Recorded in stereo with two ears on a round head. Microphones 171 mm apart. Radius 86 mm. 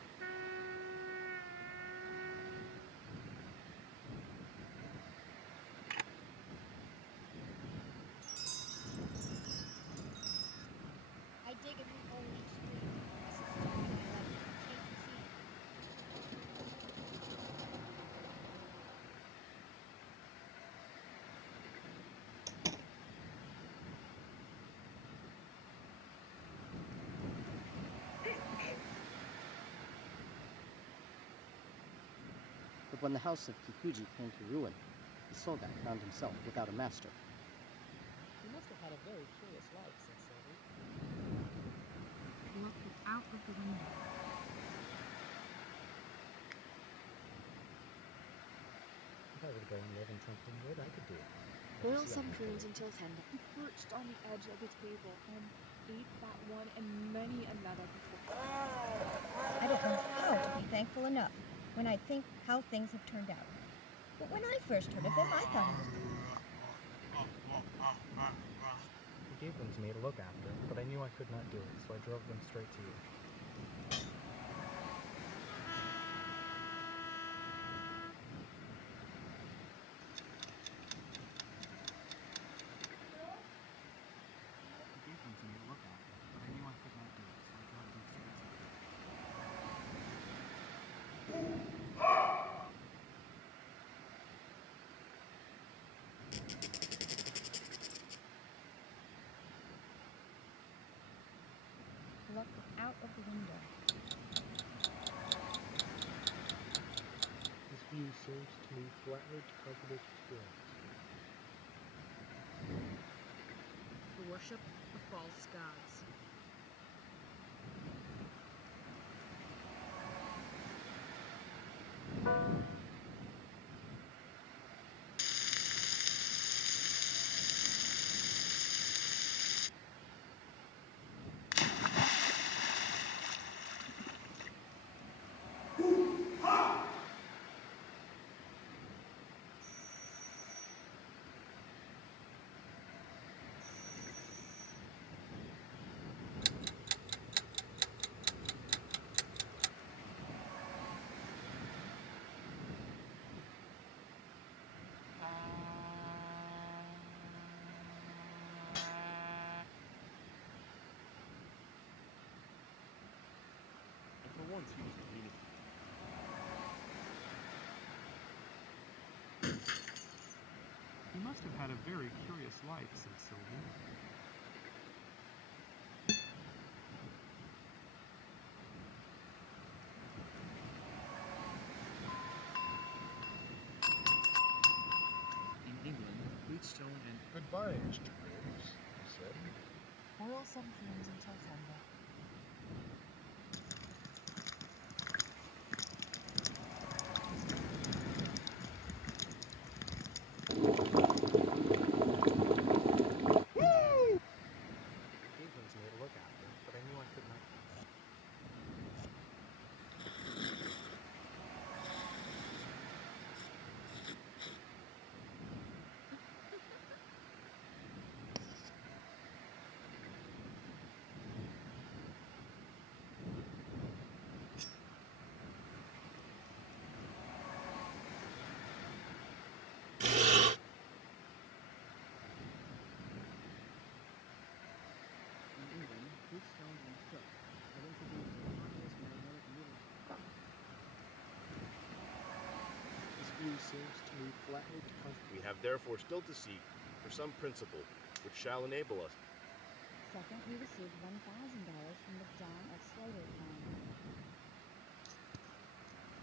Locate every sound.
0.2 s a trumpet: 65° right (ahead or behind)
5.9 s a camera shutter: 50° right (ahead or behind)
8.2 s a chime: 85° right
11.4 s a woman speaking: 30° right (ahead or behind)
15.7 s dishes clattering: 15° right (ahead or behind)
22.5 s a door slam: 20° right (ahead or behind)
28.2 s a sneeze: 30° left (ahead or behind)
32.9 s a man speaking: 20° right (ahead or behind)
38.4 s a man speaking: 20° left (ahead or behind)
42.5 s a woman speaking: 65° right (ahead or behind)
46.5 s a finger snap: centre (ahead or behind)
49.4 s a man speaking: 55° left (ahead or behind)
51.8 s a woman speaking: 45° right (ahead or behind)
53.3 s a woman speaking: 30° right (ahead or behind)
58.3 s a blender: 10° right (ahead or behind)
59.6 s a woman speaking: 40° left (ahead or behind)
64.9 s laughter: 70° right (ahead or behind)
69.3 s a man speaking: 10° left (ahead or behind)
73.8 s a whoosh: 40° left (ahead or behind)
75.5 s a trumpet: 15° left (ahead or behind)
80.0 s ticking: 55° right (ahead or behind)
83.0 s a child speaking: 10° right (ahead or behind)
85.0 s a man speaking: 10° left (ahead or behind)
91.3 s a shout: 10° left (ahead or behind)
96.3 s a squeak: 75° left (ahead or behind)
102.3 s a woman speaking: 35° left (ahead or behind)
103.9 s ticking: 60° right (ahead or behind)
107.7 s a man speaking: 5° left (ahead or behind)
114.2 s a woman speaking: centre (ahead or behind)
122.2 s a piano: 85° left
125.2 s frying: 55° left (ahead or behind)
131.5 s a splash: 60° left (ahead or behind)
135.8 s a shout: 15° left (ahead or behind)
139.6 s a doorbell: 35° right (ahead or behind)
146.4 s ticking: 50° right (ahead or behind)
155.2 s a trumpet: 30° right (ahead or behind)
158.6 s a whoosh: 50° left (ahead or behind)
164.2 s a man speaking: 35° left (ahead or behind)
169.4 s breaking glass: 50° left (ahead or behind)
171.1 s a man speaking: 10° left (ahead or behind)
176.1 s a guitar: 70° left (ahead or behind)
182.1 s a doorbell: 25° left (ahead or behind)
185.7 s a man speaking: 50° right (ahead or behind)
187.3 s a man speaking: 5° left (ahead or behind)
190.2 s a woman speaking: 10° left (ahead or behind)
193.5 s dripping: 15° left (ahead or behind)
200.5 s boiling: 30° right (ahead or behind)
203.6 s a shout: 45° left (ahead or behind)
205.3 s a man speaking: 15° left (ahead or behind)
207.5 s a zipper: 45° left (ahead or behind)
209.8 s tearing paper: 25° left (ahead or behind)
216.1 s a giggle: 80° right
218.3 s writing: 20° right (ahead or behind)
224.6 s cutlery clinking: 85° right
230.0 s breathing: 35° right (ahead or behind)
235.6 s a man speaking: 20° left (ahead or behind)
240.0 s writing: 15° right (ahead or behind)
243.2 s a man speaking: 20° left (ahead or behind)
245.3 s a man speaking: 5° left (ahead or behind)
248.2 s a pop: 60° right (ahead or behind)
250.0 s a woman speaking: 20° left (ahead or behind)
255.1 s tape being pulled: 80° right